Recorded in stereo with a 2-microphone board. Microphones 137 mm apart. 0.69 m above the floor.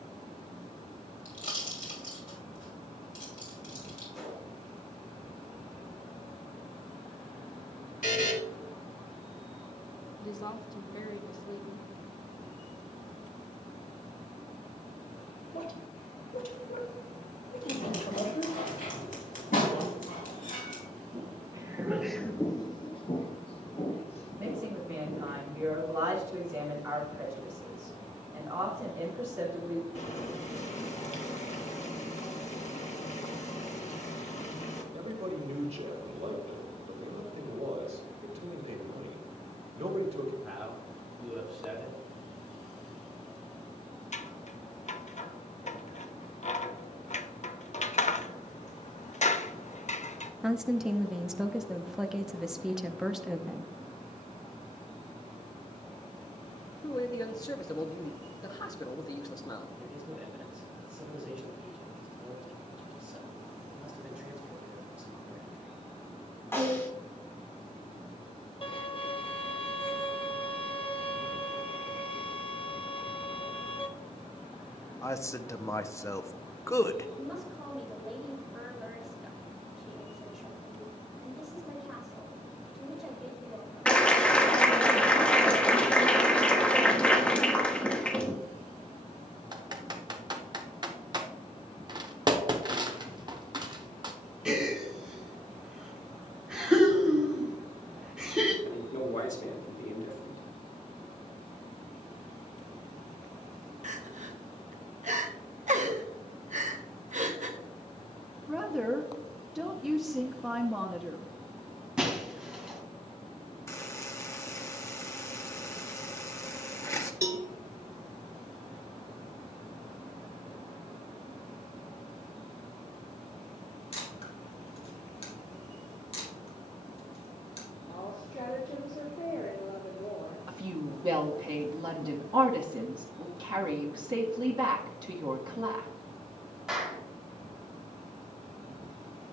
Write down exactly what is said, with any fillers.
It is often very misleading. What? What? What? What do you want from us? Mixing with mankind, we are obliged to examine our prejudices, and often imperceptibly Everybody knew Jeff and loved him, but the odd thing was, until he made money, nobody took him. How? You upset him? Constantine Levine spoke as though the floodgates of his speech had burst open. Who are the unserviceable beauty? The hospital with the useless mouth. There is no evidence. The civilization of Egypt is more than itself. It must have been transported there somewhere. I said to myself, good. You must call me the Lady Berlurska, she answered sharply. And this is my castle, to which I bid you No wise man can be indifferent. Brother, don't you sink my monitor. All stratagems are fair in love and war. A few well-paid London artisans will carry you safely back to your class.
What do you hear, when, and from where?
1.2 s a pop: 70° left (ahead or behind), 3 m
4.1 s a gunshot: centre (ahead or behind), 4 m
8.0 s a buzzer: 70° left (ahead or behind), 1.5 m
10.2 s a woman speaking: 30° left (ahead or behind), 0.8 m
15.5 s a woman speaking: 75° left (ahead or behind), 2.5 m
17.7 s scissors: 70° left (ahead or behind), 3 m
21.1 s footsteps: 35° right (ahead or behind), 1.2 m; by 25.4 s 45° left (ahead or behind), 3 m
24.4 s a woman speaking: 15° right (ahead or behind), 3.5 m
29.9 s boiling: 55° left (ahead or behind), 1.4 m
34.9 s a man speaking: 55° right (ahead or behind), 2.5 m
40.4 s a man speaking: 5° right (ahead or behind), 1.9 m
44.1 s scissors: 60° left (ahead or behind), 0.5 m
50.4 s a woman speaking: 5° right (ahead or behind), 0.7 m
56.8 s a man speaking: 25° left (ahead or behind), 0.6 m
59.8 s a man speaking: 10° right (ahead or behind), 4.5 m
66.5 s a snare drum: 15° left (ahead or behind), 4.5 m
68.6 s a violin: 40° left (ahead or behind), 0.8 m
75.0 s a man speaking: 20° left (ahead or behind), 0.6 m
77.2 s a woman speaking: 5° right (ahead or behind), 4 m
83.8 s a clap: 5° left (ahead or behind), 1.3 m
89.5 s typing on a keyboard: 35° right (ahead or behind), 1.0 m
94.5 s a gasp: 5° right (ahead or behind), 3 m
98.7 s a man speaking: 65° left (ahead or behind), 1.4 m
103.8 s crying: 60° right (ahead or behind), 0.9 m
108.5 s a woman speaking: 5° right (ahead or behind), 0.8 m
112.0 s breaking glass: 5° right (ahead or behind), 2 m
113.7 s a buzzer: 20° left (ahead or behind), 0.9 m
117.2 s a cowbell: 20° right (ahead or behind), 0.8 m
123.9 s a camera shutter: 45° left (ahead or behind), 3 m
127.9 s a woman speaking: 60° left (ahead or behind), 2.0 m
130.5 s a woman speaking: 35° right (ahead or behind), 1.1 m
136.7 s a clap: 5° right (ahead or behind), 3.5 m